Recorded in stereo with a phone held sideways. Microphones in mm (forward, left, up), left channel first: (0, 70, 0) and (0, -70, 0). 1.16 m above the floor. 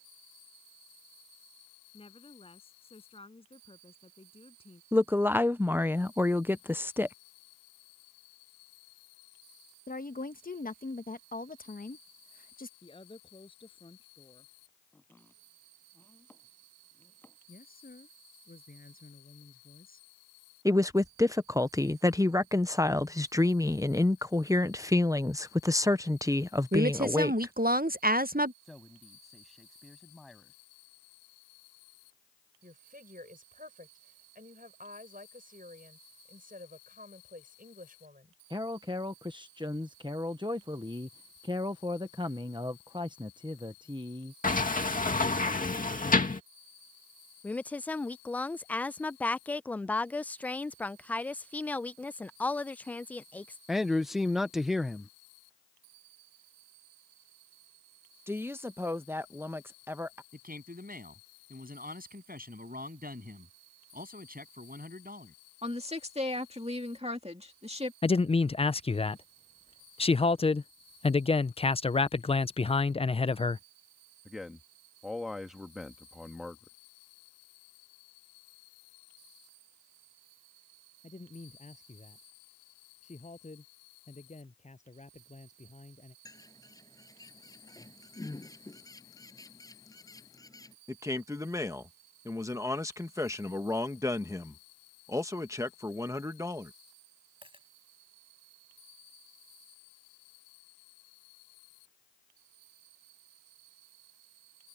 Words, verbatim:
Nevertheless, so strong is their purpose that they do obtain. Look alive, Maria, or you'll get the stick. But are you going to do nothing but that all the time? Just the other closed the front door. Yes, sir, was the answer in a woman's voice. It was with difficulty that he reconciled his dreamy and incoherent feelings with the certainty of being Rheumatism, awake. Weak lungs, asthma. So indeed, say Shakespeare's admirers. Your figure is perfect, and you have eyes like a Syrian, instead of a commonplace Englishwoman. Carol, carol, Christians, carol joyfully, carol for the coming of Christ's nativity. Rheumatism, weak lungs, asthma, backache, lumbago, strains, bronchitis, female weakness, and all other transient aches. Andrew seemed not to hear him. Do you suppose that Lummox ever... It came through the mail, and was an honest confession of a wrong done him. Also a check for one hundred dollars. On the sixth day after leaving Carthage, the ship... I didn't mean to ask you that. She halted, and again cast a rapid glance behind and ahead of her. Again, all eyes were bent upon Margaret. I didn't mean to ask you that. She halted, and again cast a rapid glance behind and... It came through the mail, and was an honest confession of a wrong done him. Also a check for one hundred dollars.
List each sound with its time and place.
1.9 s a woman speaking: 40° left (ahead or behind)
4.9 s a woman speaking: 15° right (ahead or behind)
9.9 s a woman speaking: 75° left (ahead or behind)
12.8 s a woman speaking: 35° left (ahead or behind)
14.9 s chopping: 15° left (ahead or behind)
17.5 s a woman speaking: 90° left
20.6 s a woman speaking: 20° right (ahead or behind)
26.7 s a woman speaking: 90° right
28.6 s a man speaking: centre (ahead or behind)
32.6 s a woman speaking: 75° right (ahead or behind)
38.5 s a man speaking: 30° right (ahead or behind)
44.4 s a sliding door: 70° left (ahead or behind)
47.4 s a woman speaking: 10° left (ahead or behind)
53.7 s a man speaking: centre (ahead or behind)
58.3 s a woman speaking: 15° right (ahead or behind)
60.3 s a man speaking: 85° right
65.6 s a woman speaking: 45° right (ahead or behind)
68.0 s a man speaking: 40° left (ahead or behind)
74.2 s a man speaking: 5° right (ahead or behind)
81.0 s a man speaking: 50° left (ahead or behind)
86.2 s a bird: 25° left (ahead or behind)
90.9 s a man speaking: 20° right (ahead or behind)
97.4 s a dropped coin: 35° right (ahead or behind)